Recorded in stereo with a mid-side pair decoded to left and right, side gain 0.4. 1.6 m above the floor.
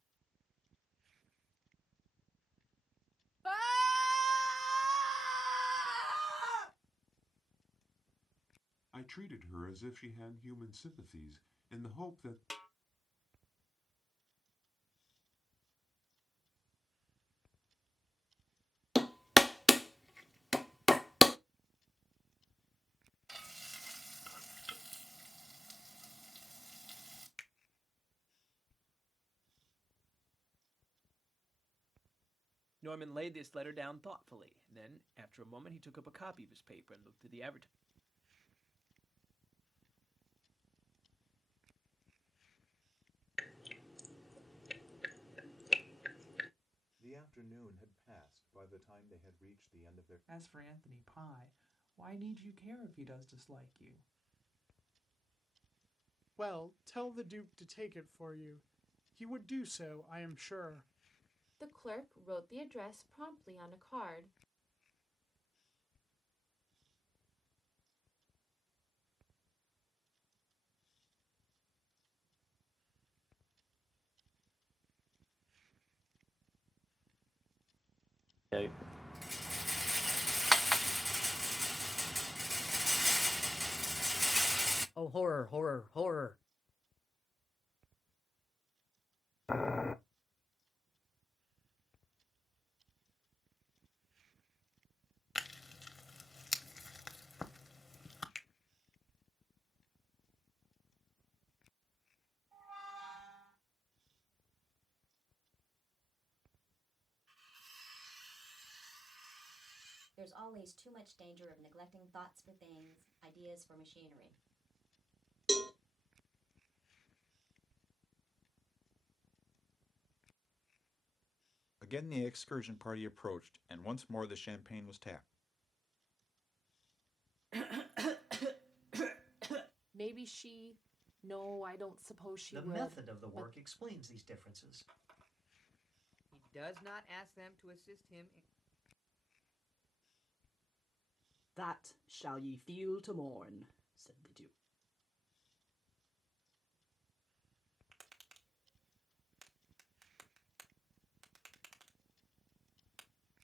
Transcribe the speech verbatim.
I treated her as if she had human sympathies, in the hope that Norman laid this letter down thoughtfully. Then, after a moment, he took up a copy of his paper and looked at the advertisement. The afternoon had passed by the time they had reached the end of their... As for Anthony Pye, why need you care if he does dislike you? Well, tell the Duke to take it for you. He would do so, I am sure. The clerk wrote the address promptly on a card. Okay. Oh, horror, horror, horror. There's always too much danger of neglecting thoughts for things, ideas for machinery. Again the excursion party approached, and once more the champagne was tapped. Maybe she... No, I don't suppose she will. The method of the work but... explains these differences. He does not ask them to assist him in... That shall ye feel to morn, said the Duke.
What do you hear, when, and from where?
3.5 s a shout: straight ahead, 0.9 m; by 6.7 s 75° right, 3 m
8.9 s a man speaking: 15° left, 1.2 m
12.5 s a snare drum: 10° left, 0.8 m
18.9 s hammering: 5° left, 0.6 m
23.3 s frying: 30° right, 1.7 m
27.4 s a finger snap: 15° left, 0.7 m
32.8 s a man speaking: 25° right, 0.6 m
43.4 s dripping: 5° left, 0.6 m
47.0 s a man speaking: 20° right, 1.3 m
50.3 s a woman speaking: 20° right, 1.6 m
56.4 s a man speaking: 5° left, 0.7 m
61.6 s a woman speaking: 5° right, 1.4 m
78.5 s a rattle: straight ahead, 0.6 m
85.0 s a man speaking: 40° left, 0.5 m
89.5 s boiling: 25° left, 0.6 m
95.3 s tearing paper: 20° left, 0.8 m
98.3 s a finger snap: 40° left, 0.7 m
102.5 s a squeak: 65° right, 3 m
107.3 s cutlery clinking: 70° right, 3 m
110.2 s a woman speaking: 60° right, 2 m
115.5 s a cowbell: 25° right, 1.0 m
121.8 s a man speaking: 35° left, 0.6 m
127.5 s a cough: 60° right, 0.6 m
129.9 s a woman speaking: 15° right, 1.0 m
132.5 s a man speaking: 60° right, 2.5 m
134.9 s a running tap: 70° right, 3 m
136.3 s a man speaking: 5° left, 0.9 m
141.6 s a woman speaking: 5° left, 0.8 m
147.9 s tapping: 50° right, 1.1 m